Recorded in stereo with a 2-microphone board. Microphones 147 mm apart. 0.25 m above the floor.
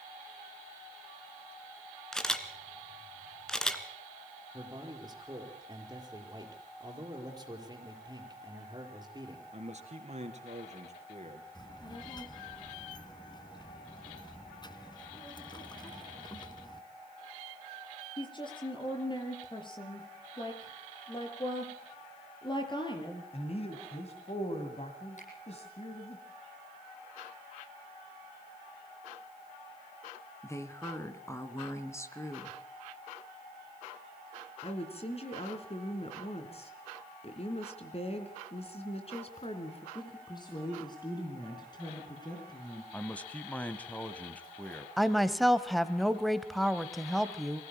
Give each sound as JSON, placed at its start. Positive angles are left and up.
{"t": 2.1, "sound": "a camera shutter", "side_deg": 5, "distance_m": 1.9}
{"t": 4.5, "sound": "a man speaking", "side_deg": -25, "distance_m": 5.5}
{"t": 9.5, "sound": "a man speaking", "side_deg": -50, "distance_m": 3.0}
{"t": 11.6, "sound": "a child speaking", "side_deg": 30, "distance_m": 2.0}
{"t": 18.2, "sound": "a woman speaking", "side_deg": 35, "distance_m": 4.5}
{"t": 23.3, "sound": "a man speaking", "side_deg": 45, "distance_m": 2.0}
{"t": 25.2, "sound": "a finger snap", "side_deg": 60, "distance_m": 8.0}
{"t": 30.4, "sound": "a woman speaking", "side_deg": 20, "distance_m": 2.0}
{"t": 34.6, "sound": "a woman speaking", "side_deg": 45, "distance_m": 3.0}
{"t": 40.0, "sound": "a woman speaking", "side_deg": 30, "distance_m": 4.0}
{"t": 42.9, "sound": "a man speaking", "side_deg": 10, "distance_m": 1.2}
{"t": 45.0, "sound": "a woman speaking", "side_deg": 0, "distance_m": 1.0}